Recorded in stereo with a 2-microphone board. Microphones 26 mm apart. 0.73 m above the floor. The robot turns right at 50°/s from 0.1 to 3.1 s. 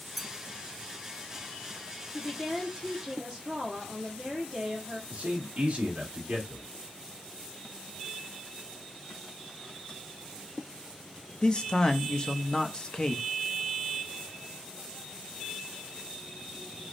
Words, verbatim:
He began teaching Estrella on the very day of her... It seemed easy enough to get them. This time you shall not escape.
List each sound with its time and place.
0.2 s a clink: centre (ahead or behind), 0.7 m; by 0.3 s 5° right (ahead or behind), 0.7 m
2.1 s a woman speaking: 145° left, 1.1 m; by 5.0 s 165° right, 1.1 m
5.1 s a man speaking: 60° right (ahead or behind), 1.1 m
11.4 s a man speaking: 30° left (ahead or behind), 0.6 m